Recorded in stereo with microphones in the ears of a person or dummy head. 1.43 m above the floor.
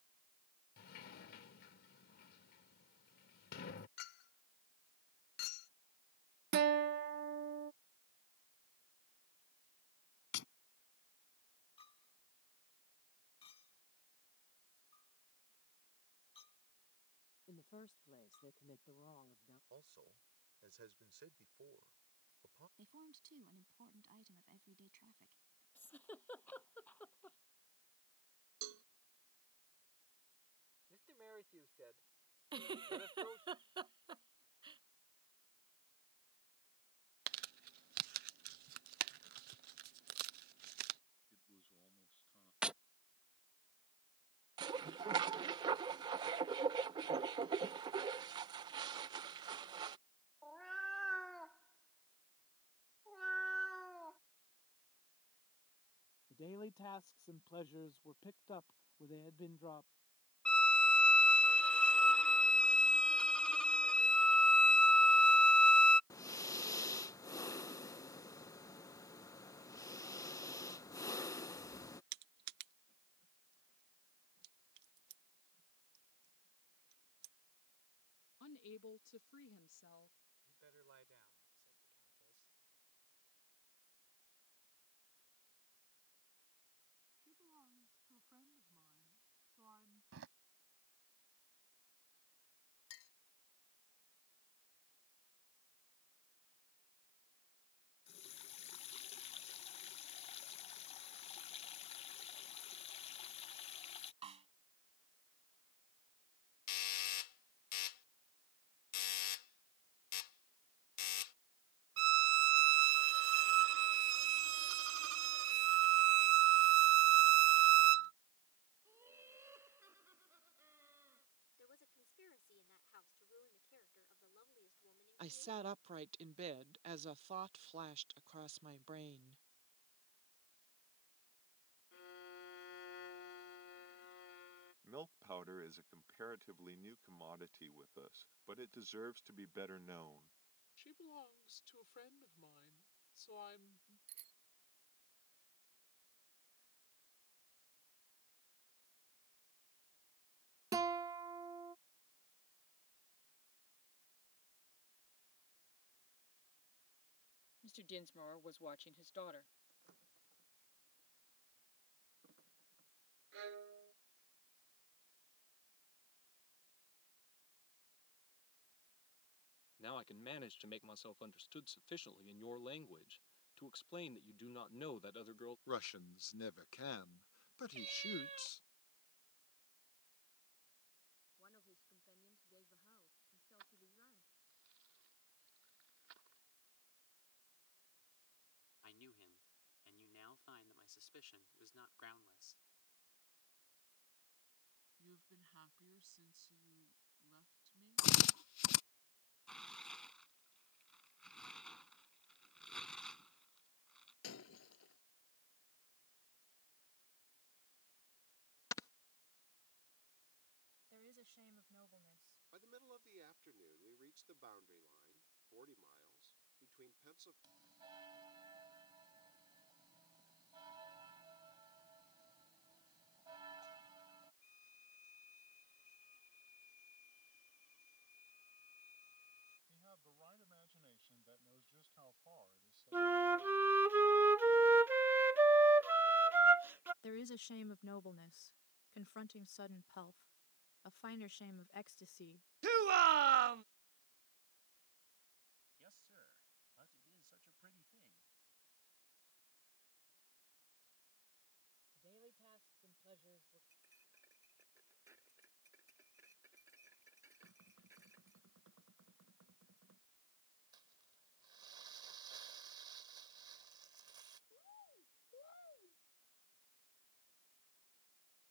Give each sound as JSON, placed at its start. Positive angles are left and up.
{"t": 0.8, "sound": "a sliding door", "side_deg": 55}
{"t": 4.0, "sound": "a clink", "side_deg": 65}
{"t": 6.5, "sound": "a guitar", "side_deg": -55}
{"t": 10.3, "sound": "tapping", "side_deg": 65}
{"t": 11.8, "sound": "a clink", "side_deg": 35}
{"t": 17.5, "sound": "a woman speaking", "side_deg": 40}
{"t": 19.7, "sound": "a man speaking", "side_deg": -55}
{"t": 22.8, "sound": "a woman speaking", "side_deg": -55}
{"t": 25.8, "sound": "a giggle", "side_deg": 15}
{"t": 28.6, "sound": "a cowbell", "side_deg": -80}
{"t": 30.9, "sound": "a man speaking", "side_deg": -5}
{"t": 32.5, "sound": "a giggle", "side_deg": -20}
{"t": 37.3, "sound": "crumpling", "side_deg": -50}
{"t": 41.3, "sound": "a man speaking", "side_deg": 10}
{"t": 42.6, "sound": "tapping", "side_deg": -5}
{"t": 44.6, "sound": "dishes clattering", "side_deg": -30}
{"t": 50.4, "sound": "a cat meowing", "side_deg": 0}
{"t": 56.3, "sound": "a man speaking", "side_deg": 20}
{"t": 60.5, "sound": "a violin", "side_deg": 10}
{"t": 66.1, "sound": "breathing", "side_deg": 20}
{"t": 72.1, "sound": "crushing", "side_deg": -60}
{"t": 78.4, "sound": "a woman speaking", "side_deg": 70}
{"t": 80.5, "sound": "a man speaking", "side_deg": -70}
{"t": 87.2, "sound": "a woman speaking", "side_deg": -10}
{"t": 90.1, "sound": "a door slam", "side_deg": -85}
{"t": 92.9, "sound": "a clink", "side_deg": 85}
{"t": 98.1, "sound": "a running tap", "side_deg": 35}
{"t": 104.2, "sound": "a snare drum", "side_deg": -30}
{"t": 106.7, "sound": "a doorbell", "side_deg": 50}
{"t": 112.0, "sound": "a violin", "side_deg": -75}
{"t": 118.8, "sound": "laughter", "side_deg": -10}
{"t": 121.6, "sound": "a woman speaking", "side_deg": 65}
{"t": 125.2, "sound": "a woman speaking", "side_deg": -40}
{"t": 131.9, "sound": "a violin", "side_deg": 70}
{"t": 134.8, "sound": "a man speaking", "side_deg": -20}
{"t": 140.8, "sound": "a woman speaking", "side_deg": 50}
{"t": 144.1, "sound": "a bicycle bell", "side_deg": -40}
{"t": 150.7, "sound": "a guitar", "side_deg": -25}
{"t": 157.6, "sound": "a woman speaking", "side_deg": 35}
{"t": 159.7, "sound": "a drawer", "side_deg": -50}
{"t": 163.3, "sound": "a violin", "side_deg": -70}
{"t": 169.8, "sound": "a man speaking", "side_deg": 25}
{"t": 175.7, "sound": "a man speaking", "side_deg": 80}
{"t": 177.7, "sound": "a cat meowing", "side_deg": -40}
{"t": 181.4, "sound": "a woman speaking", "side_deg": 25}
{"t": 183.6, "sound": "keys jangling", "side_deg": -80}
{"t": 188.8, "sound": "a man speaking", "side_deg": 85}
{"t": 195.0, "sound": "a woman speaking", "side_deg": -75}
{"t": 198.0, "sound": "a drill", "side_deg": 75}
{"t": 199.5, "sound": "tearing paper", "side_deg": 5}
{"t": 204.2, "sound": "breaking glass", "side_deg": 85}
{"t": 208.7, "sound": "snoring", "side_deg": 15}
{"t": 210.9, "sound": "a woman speaking", "side_deg": -55}
{"t": 212.5, "sound": "a man speaking", "side_deg": -55}
{"t": 217.4, "sound": "a bell", "side_deg": -30}
{"t": 224.4, "sound": "a violin", "side_deg": 45}
{"t": 229.7, "sound": "a man speaking", "side_deg": -35}
{"t": 232.9, "sound": "a flute", "side_deg": -15}
{"t": 237.0, "sound": "a woman speaking", "side_deg": 65}
{"t": 242.6, "sound": "a shout", "side_deg": -55}
{"t": 245.8, "sound": "a man speaking", "side_deg": -45}
{"t": 251.9, "sound": "a man speaking", "side_deg": -35}
{"t": 253.7, "sound": "cutlery clinking", "side_deg": -10}
{"t": 257.4, "sound": "knocking", "side_deg": -75}
{"t": 260.7, "sound": "crumpling", "side_deg": -30}
{"t": 264.5, "sound": "a bird", "side_deg": 60}